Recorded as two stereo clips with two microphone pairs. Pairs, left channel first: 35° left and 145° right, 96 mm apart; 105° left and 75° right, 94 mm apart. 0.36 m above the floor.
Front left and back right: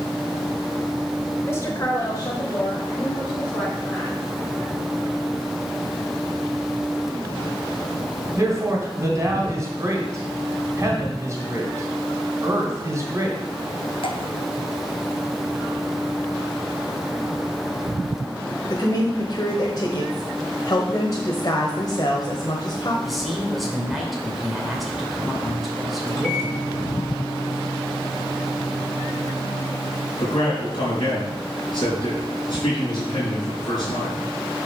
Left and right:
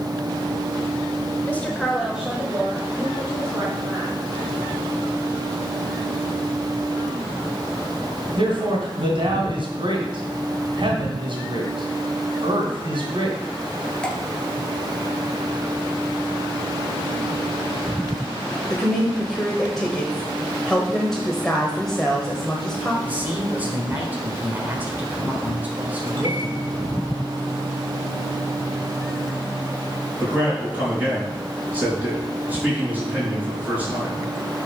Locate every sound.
1.5 s a woman speaking: 65° left, 1.0 m; by 4.1 s 15° right, 3.5 m
8.3 s a man speaking: 85° right, 1.9 m
14.0 s dripping: 25° left, 1.1 m
18.7 s a woman speaking: 20° left, 1.2 m
23.0 s a man speaking: 55° right, 1.5 m
26.1 s a microwave: 25° right, 2.5 m
30.2 s a man speaking: 5° right, 4.5 m